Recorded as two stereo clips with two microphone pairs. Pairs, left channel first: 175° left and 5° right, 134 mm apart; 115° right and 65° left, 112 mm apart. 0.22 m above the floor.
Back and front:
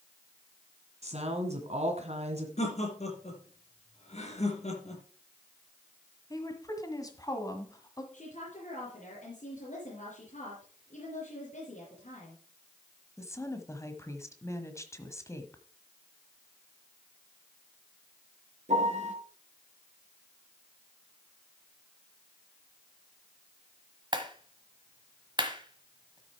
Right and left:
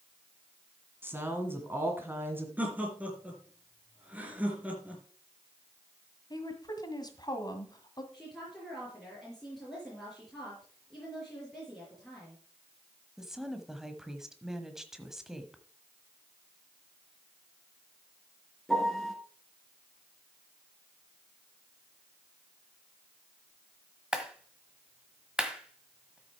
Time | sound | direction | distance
1.0 | a woman speaking | straight ahead | 2 m
2.6 | laughter | 140° left | 4 m
6.3 | a woman speaking | 140° right | 1.8 m
8.1 | a woman speaking | 160° left | 4 m
13.2 | a woman speaking | 145° left | 1.2 m
18.7 | a piano | 25° right | 2.5 m
24.1 | a clap | 10° right | 1.4 m